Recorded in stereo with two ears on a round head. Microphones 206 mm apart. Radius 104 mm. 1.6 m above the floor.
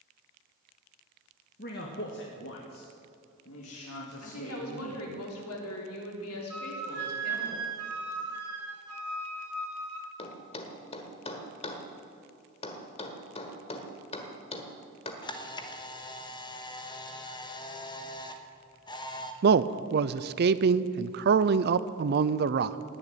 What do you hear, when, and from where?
1.6 s a man speaking: 45° left (ahead or behind), 1.4 m; by 5.0 s 80° left, 2.5 m
4.2 s a woman speaking: 70° left (ahead or behind), 3.5 m
6.5 s a flute: 75° right (ahead or behind), 2.0 m
10.2 s a thud: 30° left (ahead or behind), 1.4 m
15.2 s a camera shutter: 20° left (ahead or behind), 1.1 m
19.4 s a man speaking: 45° right (ahead or behind), 0.5 m